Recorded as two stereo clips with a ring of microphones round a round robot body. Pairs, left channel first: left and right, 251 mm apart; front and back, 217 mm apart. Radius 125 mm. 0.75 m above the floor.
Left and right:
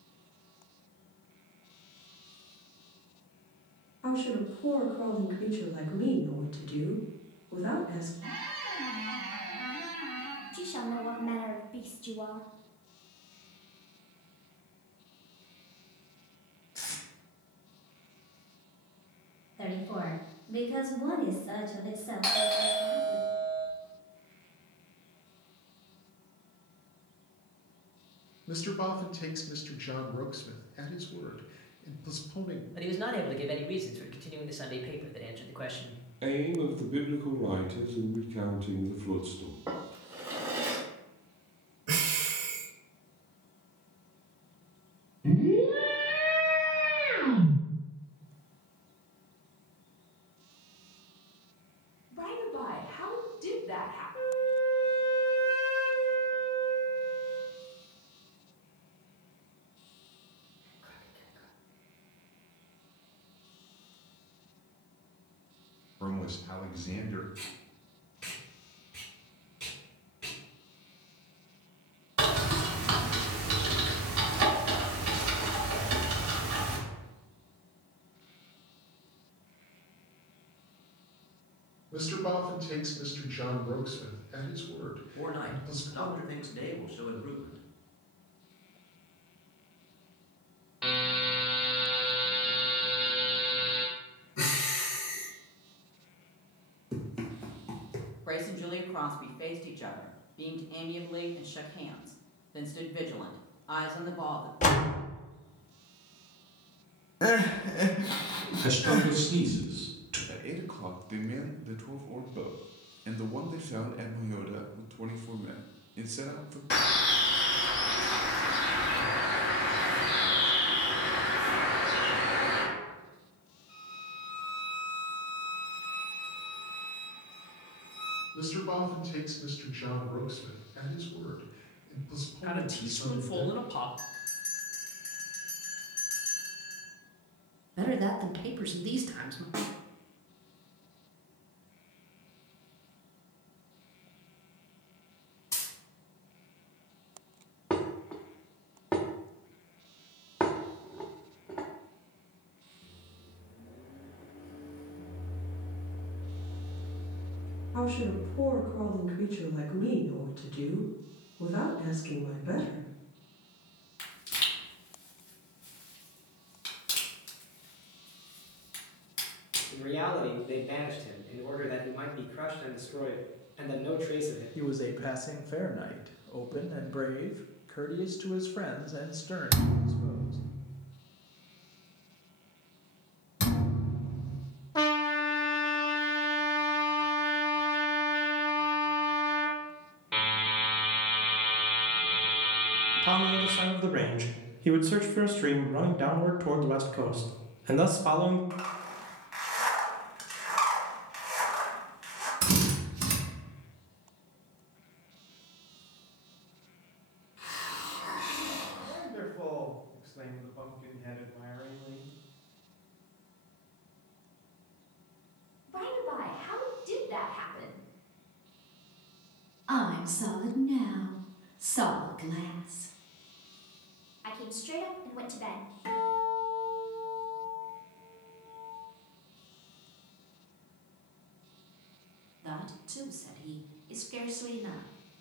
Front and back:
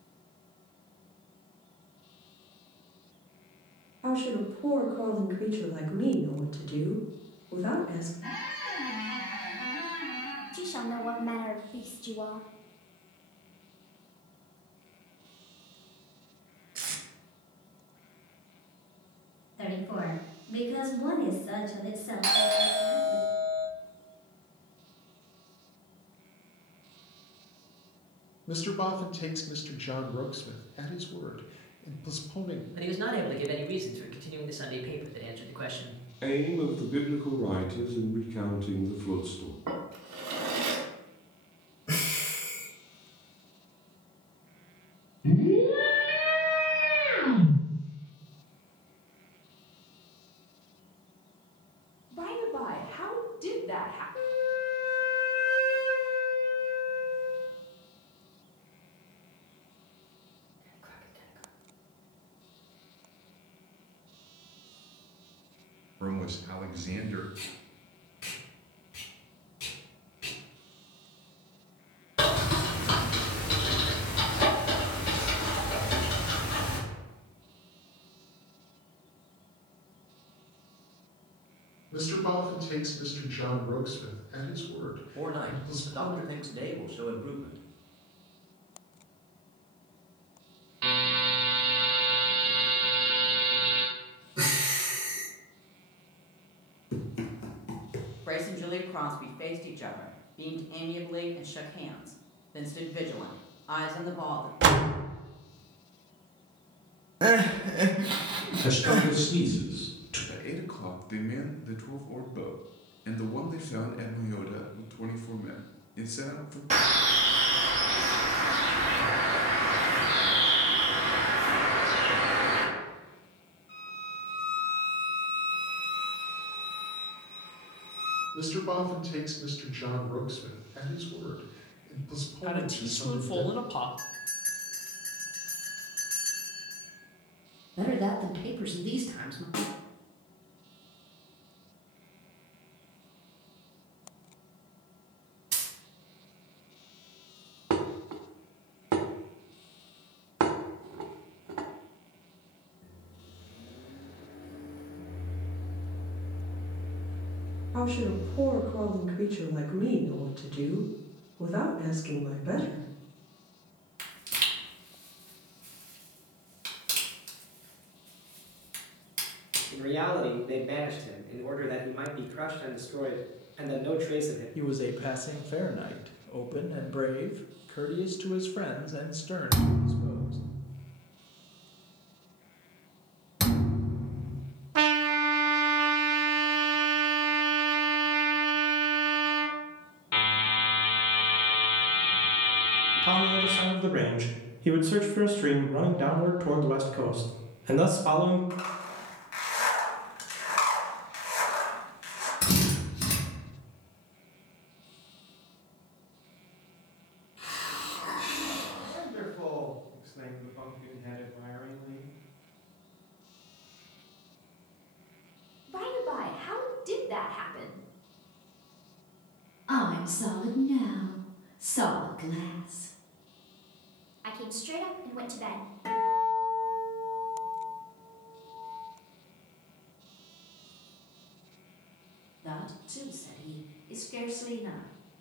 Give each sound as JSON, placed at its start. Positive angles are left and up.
{"t": 4.0, "sound": "a woman speaking", "azimuth_deg": 125, "distance_m": 2.0}
{"t": 8.2, "sound": "a squeak", "azimuth_deg": -70, "distance_m": 1.3}
{"t": 10.5, "sound": "a woman speaking", "azimuth_deg": 50, "distance_m": 0.8}
{"t": 16.8, "sound": "tape being pulled", "azimuth_deg": 160, "distance_m": 0.6}
{"t": 19.6, "sound": "a woman speaking", "azimuth_deg": 15, "distance_m": 1.5}
{"t": 22.2, "sound": "a doorbell", "azimuth_deg": 175, "distance_m": 1.2}
{"t": 28.5, "sound": "a man speaking", "azimuth_deg": 50, "distance_m": 0.6}
{"t": 32.7, "sound": "a man speaking", "azimuth_deg": 180, "distance_m": 1.0}
{"t": 36.2, "sound": "a man speaking", "azimuth_deg": -85, "distance_m": 0.7}
{"t": 39.7, "sound": "a drawer", "azimuth_deg": -170, "distance_m": 0.7}
{"t": 41.9, "sound": "breathing", "azimuth_deg": -75, "distance_m": 0.7}
{"t": 45.2, "sound": "a scream", "azimuth_deg": 5, "distance_m": 1.6}
{"t": 52.1, "sound": "a woman speaking", "azimuth_deg": 60, "distance_m": 1.6}
{"t": 54.1, "sound": "a flute", "azimuth_deg": 30, "distance_m": 1.2}
{"t": 60.6, "sound": "whispering", "azimuth_deg": 130, "distance_m": 2.0}
{"t": 66.0, "sound": "a man speaking", "azimuth_deg": 160, "distance_m": 0.8}
{"t": 67.3, "sound": "tape being pulled", "azimuth_deg": 5, "distance_m": 2.0}
{"t": 72.2, "sound": "a bird", "azimuth_deg": -60, "distance_m": 1.5}
{"t": 81.9, "sound": "a man speaking", "azimuth_deg": 5, "distance_m": 2.0}
{"t": 85.2, "sound": "a man speaking", "azimuth_deg": 110, "distance_m": 1.2}
{"t": 90.8, "sound": "a buzzer", "azimuth_deg": 180, "distance_m": 0.9}
{"t": 94.4, "sound": "breathing", "azimuth_deg": 110, "distance_m": 1.9}
{"t": 96.9, "sound": "running footsteps", "azimuth_deg": 0, "distance_m": 1.4}
{"t": 98.3, "sound": "a woman speaking", "azimuth_deg": 45, "distance_m": 0.8}
{"t": 104.6, "sound": "a door slam", "azimuth_deg": 150, "distance_m": 0.8}
{"t": 107.2, "sound": "crying", "azimuth_deg": 140, "distance_m": 0.6}
{"t": 108.6, "sound": "a man speaking", "azimuth_deg": -70, "distance_m": 1.5}
{"t": 110.3, "sound": "a man speaking", "azimuth_deg": -35, "distance_m": 0.7}
{"t": 116.7, "sound": "a bird", "azimuth_deg": 130, "distance_m": 1.3}
{"t": 123.7, "sound": "a violin", "azimuth_deg": 15, "distance_m": 1.4}
{"t": 128.3, "sound": "a man speaking", "azimuth_deg": 90, "distance_m": 1.8}
{"t": 132.4, "sound": "a man speaking", "azimuth_deg": 55, "distance_m": 0.7}
{"t": 134.0, "sound": "a bell", "azimuth_deg": 95, "distance_m": 2.0}
{"t": 137.8, "sound": "a woman speaking", "azimuth_deg": -115, "distance_m": 0.7}
{"t": 139.5, "sound": "a snare drum", "azimuth_deg": -10, "distance_m": 0.7}
{"t": 145.5, "sound": "a dropped coin", "azimuth_deg": 165, "distance_m": 0.8}
{"t": 147.7, "sound": "dishes clattering", "azimuth_deg": 175, "distance_m": 0.5}
{"t": 152.8, "sound": "a microwave", "azimuth_deg": 40, "distance_m": 0.6}
{"t": 157.7, "sound": "a woman speaking", "azimuth_deg": 95, "distance_m": 1.4}
{"t": 164.0, "sound": "a pop", "azimuth_deg": 130, "distance_m": 2.0}
{"t": 169.7, "sound": "a man speaking", "azimuth_deg": 150, "distance_m": 1.5}
{"t": 174.6, "sound": "a man speaking", "azimuth_deg": 30, "distance_m": 0.5}
{"t": 179.5, "sound": "a thud", "azimuth_deg": -115, "distance_m": 0.7}
{"t": 183.4, "sound": "a thud", "azimuth_deg": 90, "distance_m": 1.6}
{"t": 184.8, "sound": "a trumpet", "azimuth_deg": 165, "distance_m": 0.6}
{"t": 190.1, "sound": "a buzzer", "azimuth_deg": 0, "distance_m": 1.1}
{"t": 193.0, "sound": "a man speaking", "azimuth_deg": -135, "distance_m": 0.6}
{"t": 198.5, "sound": "a zipper", "azimuth_deg": 0, "distance_m": 1.2}
{"t": 202.4, "sound": "a drill", "azimuth_deg": -50, "distance_m": 1.2}
{"t": 207.4, "sound": "a hiss", "azimuth_deg": 65, "distance_m": 0.9}
{"t": 208.8, "sound": "a man speaking", "azimuth_deg": 25, "distance_m": 1.3}
{"t": 215.7, "sound": "a woman speaking", "azimuth_deg": 90, "distance_m": 2.0}
{"t": 219.7, "sound": "a woman speaking", "azimuth_deg": -55, "distance_m": 1.9}
{"t": 224.2, "sound": "a woman speaking", "azimuth_deg": 140, "distance_m": 1.0}
{"t": 225.8, "sound": "a guitar", "azimuth_deg": 75, "distance_m": 1.0}
{"t": 232.4, "sound": "a woman speaking", "azimuth_deg": -55, "distance_m": 1.0}